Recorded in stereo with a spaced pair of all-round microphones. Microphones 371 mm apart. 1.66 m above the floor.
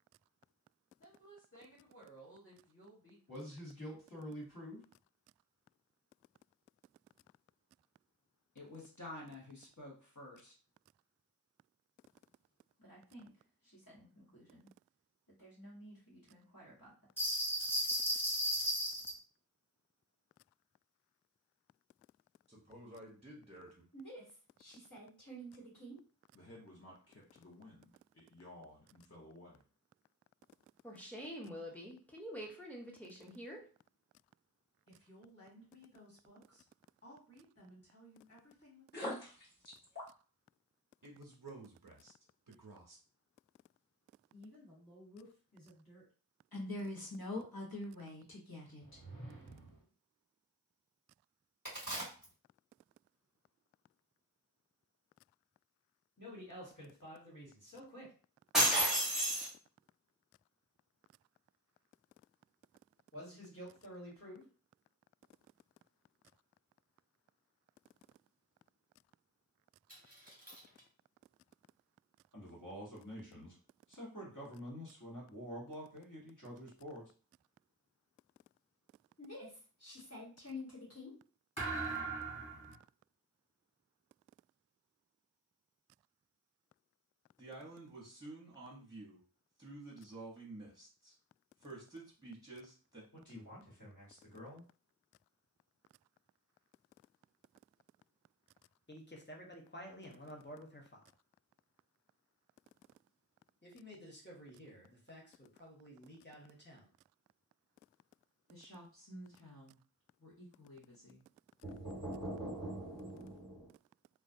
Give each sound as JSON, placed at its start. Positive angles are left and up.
{"t": 1.0, "sound": "a woman speaking", "side_deg": 35, "distance_m": 0.9}
{"t": 3.3, "sound": "a man speaking", "side_deg": 65, "distance_m": 1.8}
{"t": 8.6, "sound": "a woman speaking", "side_deg": 50, "distance_m": 0.8}
{"t": 12.8, "sound": "a woman speaking", "side_deg": 65, "distance_m": 1.2}
{"t": 17.2, "sound": "a bell", "side_deg": 5, "distance_m": 0.6}
{"t": 22.5, "sound": "a man speaking", "side_deg": -15, "distance_m": 0.6}
{"t": 23.9, "sound": "a woman speaking", "side_deg": 60, "distance_m": 1.4}
{"t": 26.3, "sound": "a man speaking", "side_deg": 40, "distance_m": 0.5}
{"t": 30.8, "sound": "a woman speaking", "side_deg": 5, "distance_m": 0.6}
{"t": 34.9, "sound": "a woman speaking", "side_deg": 40, "distance_m": 1.3}
{"t": 38.9, "sound": "a splash", "side_deg": 25, "distance_m": 1.3}
{"t": 41.0, "sound": "a man speaking", "side_deg": -60, "distance_m": 0.5}
{"t": 44.3, "sound": "a woman speaking", "side_deg": 65, "distance_m": 1.8}
{"t": 46.5, "sound": "a woman speaking", "side_deg": 70, "distance_m": 0.9}
{"t": 48.8, "sound": "a whoosh", "side_deg": 60, "distance_m": 1.4}
{"t": 51.6, "sound": "a crack", "side_deg": 55, "distance_m": 1.8}
{"t": 56.2, "sound": "a man speaking", "side_deg": 55, "distance_m": 1.4}
{"t": 58.5, "sound": "breaking glass", "side_deg": 0, "distance_m": 1.0}
{"t": 63.1, "sound": "a man speaking", "side_deg": 35, "distance_m": 1.3}
{"t": 69.9, "sound": "a dropped coin", "side_deg": -25, "distance_m": 1.2}
{"t": 72.3, "sound": "a man speaking", "side_deg": 55, "distance_m": 1.0}
{"t": 79.2, "sound": "a woman speaking", "side_deg": 40, "distance_m": 1.2}
{"t": 81.6, "sound": "a thud", "side_deg": 15, "distance_m": 1.6}
{"t": 87.4, "sound": "a man speaking", "side_deg": -10, "distance_m": 0.8}
{"t": 93.1, "sound": "a man speaking", "side_deg": 50, "distance_m": 1.3}
{"t": 98.9, "sound": "a man speaking", "side_deg": 30, "distance_m": 0.5}
{"t": 103.6, "sound": "a man speaking", "side_deg": 30, "distance_m": 0.9}
{"t": 108.5, "sound": "a woman speaking", "side_deg": 35, "distance_m": 0.9}
{"t": 111.6, "sound": "knocking", "side_deg": 55, "distance_m": 1.6}